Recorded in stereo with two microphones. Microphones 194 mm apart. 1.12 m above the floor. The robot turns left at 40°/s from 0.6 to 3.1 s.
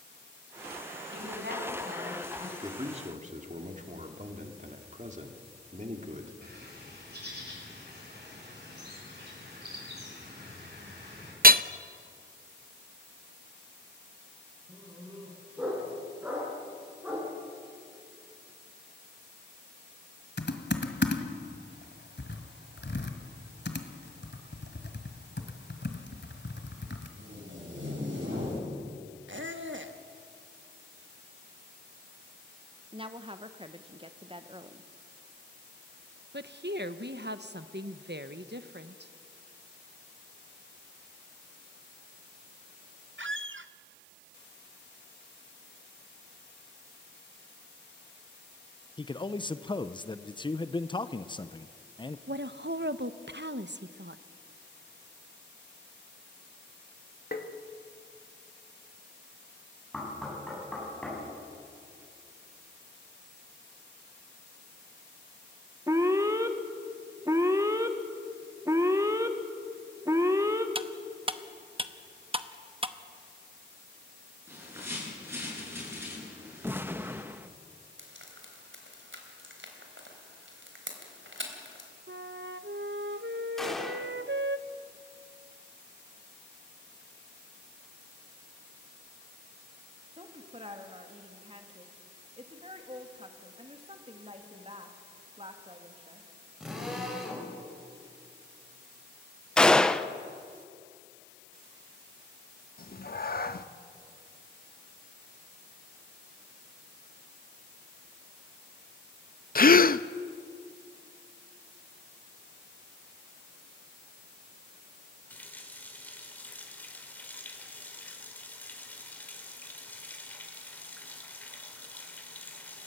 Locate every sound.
1.1 s a woman speaking: 100° right, 9.5 m; by 2.5 s 160° right, 9.5 m
2.6 s a man speaking: 20° right (ahead or behind), 2 m; by 6.3 s 40° right (ahead or behind), 2 m
6.4 s a bird: 60° right (ahead or behind), 6 m
11.4 s hammering: 50° right (ahead or behind), 0.6 m
14.7 s a dog barking: 10° right (ahead or behind), 6.5 m
20.4 s typing on a keyboard: 65° left (ahead or behind), 1.8 m
27.2 s tape being pulled: 75° right (ahead or behind), 7.5 m
29.3 s a squeak: 80° right, 1.3 m
32.9 s a woman speaking: 25° right (ahead or behind), 1.0 m
36.3 s a woman speaking: 60° right (ahead or behind), 1.0 m
43.2 s a squeak: 85° right, 0.7 m
49.0 s a man speaking: 25° left (ahead or behind), 0.7 m
52.3 s a woman speaking: 65° right (ahead or behind), 0.7 m
57.3 s tapping: 50° left (ahead or behind), 1.6 m
59.9 s knocking: 5° left (ahead or behind), 8.5 m
65.9 s an alarm: 15° right (ahead or behind), 1.3 m
70.8 s cutlery clinking: 30° right (ahead or behind), 0.8 m
74.5 s a bird: 15° right (ahead or behind), 9.5 m
76.6 s an explosion: 10° right (ahead or behind), 0.9 m
78.0 s frying: 80° right, 3.5 m
82.1 s a flute: 70° right (ahead or behind), 0.6 m
83.6 s a gunshot: centre (ahead or behind), 1.7 m
90.2 s a woman speaking: 30° right (ahead or behind), 2 m
96.6 s a drill: centre (ahead or behind), 6 m
99.6 s a gunshot: 5° left (ahead or behind), 0.8 m
102.8 s a cat meowing: 50° left (ahead or behind), 0.8 m
109.5 s a gasp: 50° left (ahead or behind), 0.5 m
115.3 s a running tap: 10° left (ahead or behind), 2.5 m